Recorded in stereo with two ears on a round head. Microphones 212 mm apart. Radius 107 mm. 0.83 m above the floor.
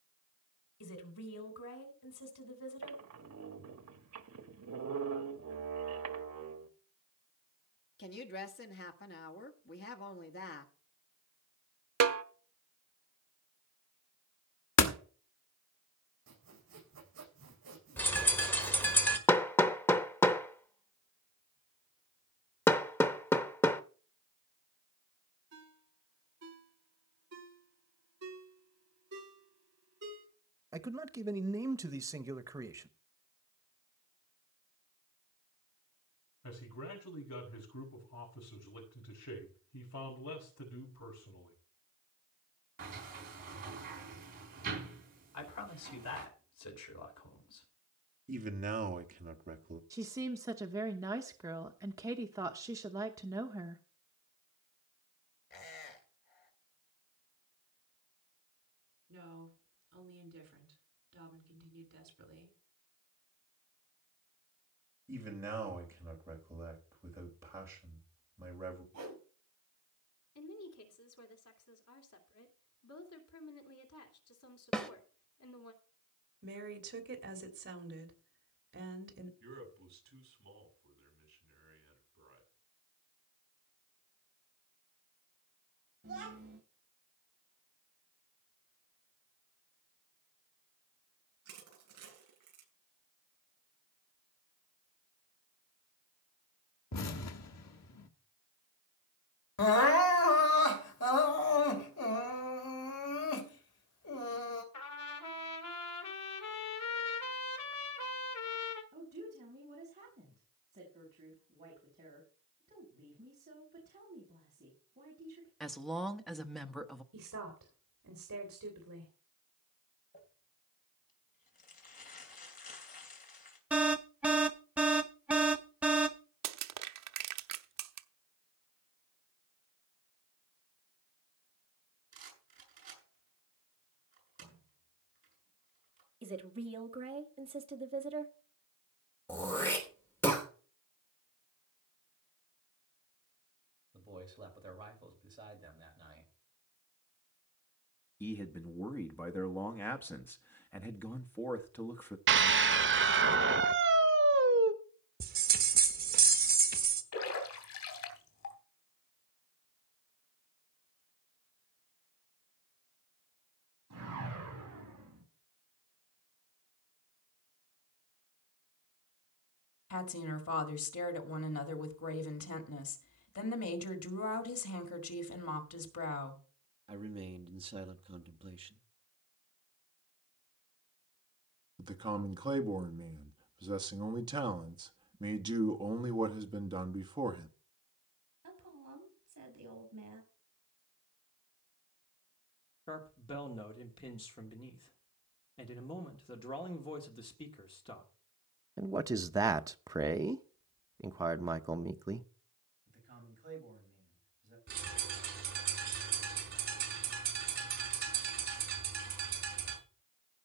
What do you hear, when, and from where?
0.8 s a woman speaking: 70° left (ahead or behind), 3.5 m
2.8 s a squeak: 70° right (ahead or behind), 1.1 m
8.0 s a woman speaking: 45° left (ahead or behind), 1.5 m
12.0 s a snare drum: 65° right (ahead or behind), 1.1 m
14.8 s a door slam: 70° left (ahead or behind), 1.1 m
16.3 s sawing: 55° right (ahead or behind), 8 m
18.0 s a bird: 10° left (ahead or behind), 1.5 m
19.3 s hammering: 10° left (ahead or behind), 0.6 m
25.5 s a ringtone: 50° right (ahead or behind), 7.5 m
30.7 s a man speaking: 15° right (ahead or behind), 0.7 m
36.4 s a man speaking: 65° left (ahead or behind), 5.5 m
42.8 s a sliding door: 35° right (ahead or behind), 4 m
45.3 s a man speaking: 70° left (ahead or behind), 3.5 m
48.3 s a man speaking: 35° right (ahead or behind), 1.3 m
49.9 s a woman speaking: 15° right (ahead or behind), 0.8 m
55.5 s a squeak: 40° left (ahead or behind), 2 m
59.1 s a woman speaking: 45° right (ahead or behind), 8 m
65.1 s a man speaking: 10° right (ahead or behind), 4.5 m
68.9 s a whoosh: 75° right (ahead or behind), 6.5 m
70.3 s a woman speaking: 65° left (ahead or behind), 3 m
74.7 s a snare drum: 5° left (ahead or behind), 1.0 m
76.4 s a woman speaking: 45° right (ahead or behind), 3 m
79.4 s a man speaking: 45° right (ahead or behind), 7 m
86.0 s a child speaking: 40° right (ahead or behind), 3.5 m
91.5 s crushing: 70° right (ahead or behind), 9.5 m
96.9 s an explosion: 80° left, 1.4 m
99.6 s crying: 65° left (ahead or behind), 3 m
104.7 s a trumpet: 80° left, 2.5 m
108.9 s a woman speaking: 30° right (ahead or behind), 5 m
115.6 s a woman speaking: centre (ahead or behind), 1.0 m
117.1 s a woman speaking: 60° right (ahead or behind), 3 m
120.1 s crumpling: 35° left (ahead or behind), 3 m
123.7 s an alarm: 5° right (ahead or behind), 0.9 m
126.4 s crushing: 75° right (ahead or behind), 0.8 m
132.1 s a rattle: 35° right (ahead or behind), 7 m
136.2 s a woman speaking: 25° right (ahead or behind), 1.6 m
139.3 s throat clearing: 10° left (ahead or behind), 3 m
143.9 s a man speaking: 20° right (ahead or behind), 4 m
148.2 s a man speaking: 10° left (ahead or behind), 1.2 m
152.3 s a scream: 50° right (ahead or behind), 0.7 m
155.2 s a bell: 40° right (ahead or behind), 1.2 m
157.1 s a splash: 75° left (ahead or behind), 2.5 m
163.9 s a whoosh: 75° right (ahead or behind), 7.5 m
169.9 s a woman speaking: 65° left (ahead or behind), 2 m
176.9 s a man speaking: 20° right (ahead or behind), 1.0 m
181.8 s a man speaking: 20° right (ahead or behind), 1.0 m
188.4 s a woman speaking: 75° right (ahead or behind), 7 m
192.9 s a man speaking: 20° left (ahead or behind), 1.6 m
198.8 s a man speaking: 15° right (ahead or behind), 0.5 m
202.9 s a man speaking: 35° right (ahead or behind), 6 m
204.7 s a bird: 40° right (ahead or behind), 3.5 m